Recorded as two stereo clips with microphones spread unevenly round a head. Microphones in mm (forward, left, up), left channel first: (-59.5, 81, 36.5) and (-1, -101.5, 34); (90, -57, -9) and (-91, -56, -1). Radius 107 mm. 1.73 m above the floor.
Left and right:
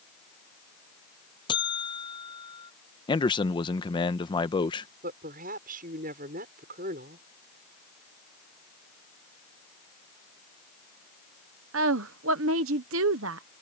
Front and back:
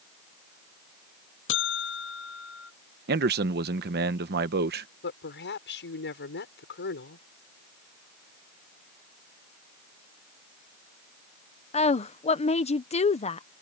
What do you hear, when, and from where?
1.5 s a buzzer: 40° left
3.1 s a man speaking: 170° left
5.0 s a woman speaking: 20° right
11.7 s a woman speaking: 55° right